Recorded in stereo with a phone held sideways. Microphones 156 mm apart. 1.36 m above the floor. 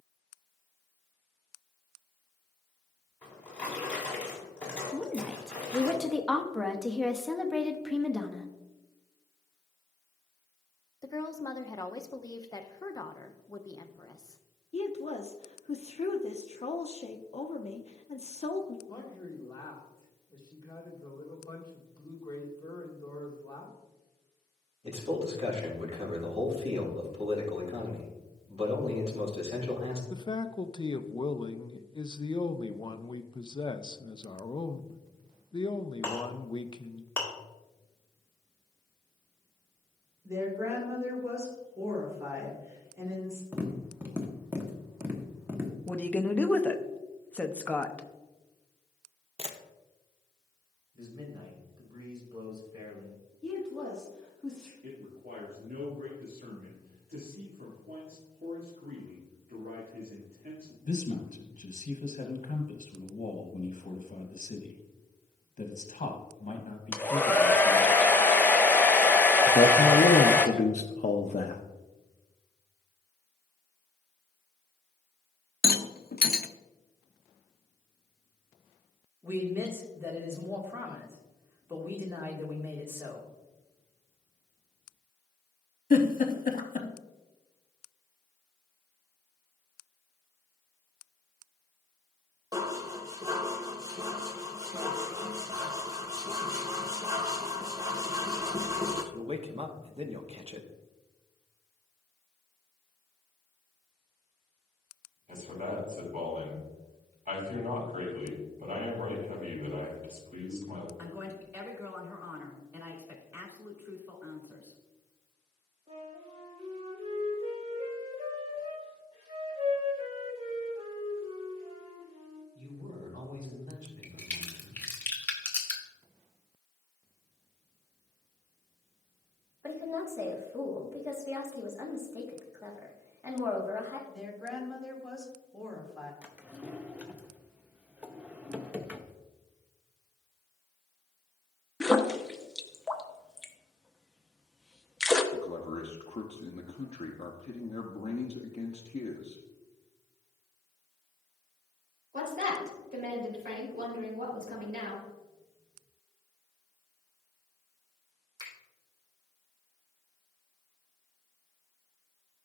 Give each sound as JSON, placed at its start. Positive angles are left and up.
{"t": 3.2, "sound": "a drawer", "side_deg": 10, "distance_m": 3.0}
{"t": 4.9, "sound": "a woman speaking", "side_deg": 0, "distance_m": 0.7}
{"t": 11.0, "sound": "a woman speaking", "side_deg": 20, "distance_m": 0.6}
{"t": 14.7, "sound": "a woman speaking", "side_deg": 45, "distance_m": 0.5}
{"t": 18.9, "sound": "a man speaking", "side_deg": 25, "distance_m": 1.8}
{"t": 24.8, "sound": "a man speaking", "side_deg": -45, "distance_m": 2.5}
{"t": 30.1, "sound": "a man speaking", "side_deg": 30, "distance_m": 0.5}
{"t": 36.0, "sound": "a clink", "side_deg": 15, "distance_m": 1.8}
{"t": 40.2, "sound": "a woman speaking", "side_deg": -20, "distance_m": 3.5}
{"t": 43.5, "sound": "tapping", "side_deg": -15, "distance_m": 1.1}
{"t": 45.9, "sound": "a woman speaking", "side_deg": 10, "distance_m": 0.7}
{"t": 49.4, "sound": "a camera shutter", "side_deg": -40, "distance_m": 0.7}
{"t": 50.9, "sound": "a man speaking", "side_deg": -30, "distance_m": 4.0}
{"t": 53.4, "sound": "a woman speaking", "side_deg": 5, "distance_m": 1.7}
{"t": 54.8, "sound": "a man speaking", "side_deg": -80, "distance_m": 2.0}
{"t": 60.8, "sound": "a man speaking", "side_deg": 50, "distance_m": 0.9}
{"t": 66.9, "sound": "a hair dryer", "side_deg": 10, "distance_m": 0.6}
{"t": 69.5, "sound": "a man speaking", "side_deg": 50, "distance_m": 0.6}
{"t": 75.6, "sound": "a rattle", "side_deg": 75, "distance_m": 0.5}
{"t": 79.2, "sound": "a man speaking", "side_deg": -15, "distance_m": 2.0}
{"t": 85.9, "sound": "a giggle", "side_deg": 60, "distance_m": 0.9}
{"t": 92.5, "sound": "dishes clattering", "side_deg": -20, "distance_m": 0.8}
{"t": 99.1, "sound": "a man speaking", "side_deg": -40, "distance_m": 1.0}
{"t": 105.3, "sound": "a man speaking", "side_deg": -60, "distance_m": 4.0}
{"t": 111.0, "sound": "a woman speaking", "side_deg": -15, "distance_m": 2.5}
{"t": 115.9, "sound": "a flute", "side_deg": -40, "distance_m": 2.5}
{"t": 122.5, "sound": "a man speaking", "side_deg": -60, "distance_m": 4.5}
{"t": 124.0, "sound": "a crack", "side_deg": 10, "distance_m": 1.2}
{"t": 129.6, "sound": "a woman speaking", "side_deg": -15, "distance_m": 1.6}
{"t": 134.1, "sound": "a woman speaking", "side_deg": 0, "distance_m": 2.5}
{"t": 136.2, "sound": "a drawer", "side_deg": -10, "distance_m": 0.7}
{"t": 141.8, "sound": "a splash", "side_deg": 0, "distance_m": 0.8}
{"t": 145.3, "sound": "a man speaking", "side_deg": 45, "distance_m": 0.8}
{"t": 152.1, "sound": "a woman speaking", "side_deg": -70, "distance_m": 3.5}
{"t": 158.4, "sound": "a finger snap", "side_deg": -30, "distance_m": 3.0}